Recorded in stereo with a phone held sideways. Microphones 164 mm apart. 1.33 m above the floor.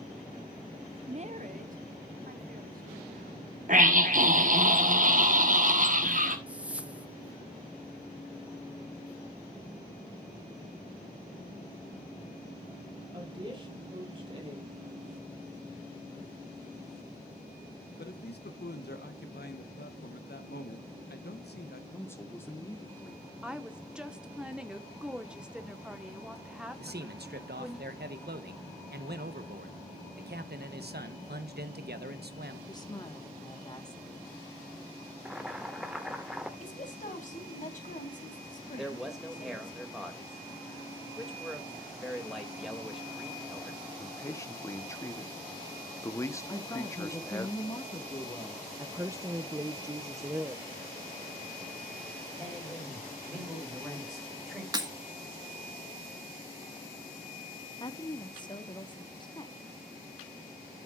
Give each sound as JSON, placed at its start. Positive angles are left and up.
{"t": 1.1, "sound": "a woman speaking", "side_deg": -35, "distance_m": 0.5}
{"t": 3.7, "sound": "a scream", "side_deg": -55, "distance_m": 1.2}
{"t": 6.5, "sound": "a whoosh", "side_deg": -10, "distance_m": 0.5}
{"t": 13.1, "sound": "a woman speaking", "side_deg": -30, "distance_m": 5.0}
{"t": 18.0, "sound": "a man speaking", "side_deg": 85, "distance_m": 0.9}
{"t": 21.9, "sound": "a man speaking", "side_deg": 15, "distance_m": 1.2}
{"t": 23.4, "sound": "a woman speaking", "side_deg": -5, "distance_m": 1.2}
{"t": 26.8, "sound": "a man speaking", "side_deg": -80, "distance_m": 0.9}
{"t": 32.7, "sound": "a woman speaking", "side_deg": 25, "distance_m": 1.8}
{"t": 35.2, "sound": "boiling", "side_deg": -5, "distance_m": 1.3}
{"t": 36.6, "sound": "a woman speaking", "side_deg": 50, "distance_m": 3.5}
{"t": 38.8, "sound": "a man speaking", "side_deg": 0, "distance_m": 2.0}
{"t": 44.0, "sound": "a man speaking", "side_deg": 20, "distance_m": 0.8}
{"t": 46.5, "sound": "a woman speaking", "side_deg": 25, "distance_m": 1.7}
{"t": 48.8, "sound": "a woman speaking", "side_deg": -20, "distance_m": 0.5}
{"t": 52.4, "sound": "a man speaking", "side_deg": 0, "distance_m": 7.5}
{"t": 54.7, "sound": "breaking glass", "side_deg": -25, "distance_m": 1.5}
{"t": 57.8, "sound": "a woman speaking", "side_deg": 25, "distance_m": 1.0}